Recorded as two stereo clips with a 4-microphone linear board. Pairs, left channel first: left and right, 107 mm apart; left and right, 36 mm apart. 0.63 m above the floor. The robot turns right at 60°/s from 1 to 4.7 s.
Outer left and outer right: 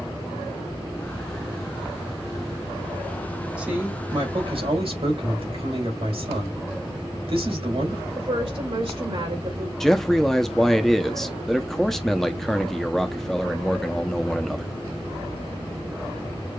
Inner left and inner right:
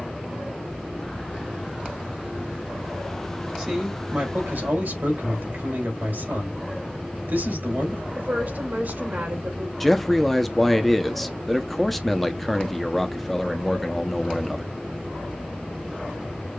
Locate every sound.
3.6 s a man speaking: 170° right, 3 m; by 8.0 s 105° right, 3 m
8.2 s a woman speaking: 65° right (ahead or behind), 2.5 m
9.8 s a man speaking: 5° left (ahead or behind), 0.7 m